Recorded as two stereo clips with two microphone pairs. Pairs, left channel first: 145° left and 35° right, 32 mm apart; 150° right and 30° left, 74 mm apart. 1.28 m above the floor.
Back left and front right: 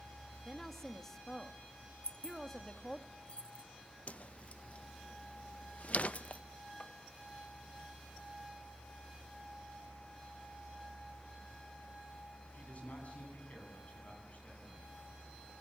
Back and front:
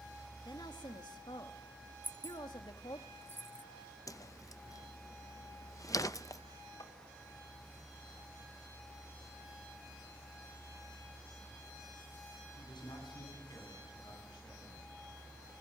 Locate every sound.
0.5 s a woman speaking: 135° right, 1.9 m
2.0 s keys jangling: 95° left, 0.7 m
4.1 s a whoosh: 175° left, 0.5 m
6.8 s tapping: straight behind, 3 m
12.5 s a man speaking: 170° right, 9.5 m